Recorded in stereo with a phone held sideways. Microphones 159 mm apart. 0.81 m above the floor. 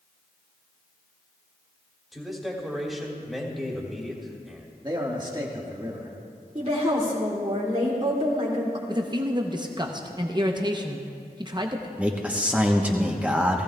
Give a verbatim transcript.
To this declaration, men gave immediate and they are a stake of the river. He beheld civil war laid open like a... With a feeling of disgust and irritation, he tried to... Make a sign to me, God.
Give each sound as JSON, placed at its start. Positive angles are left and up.
{"t": 2.1, "sound": "a man speaking", "side_deg": -5, "distance_m": 2.0}
{"t": 4.8, "sound": "a man speaking", "side_deg": -30, "distance_m": 1.4}
{"t": 6.5, "sound": "a woman speaking", "side_deg": -40, "distance_m": 2.5}
{"t": 8.9, "sound": "a man speaking", "side_deg": -30, "distance_m": 0.7}
{"t": 12.0, "sound": "a man speaking", "side_deg": -10, "distance_m": 1.0}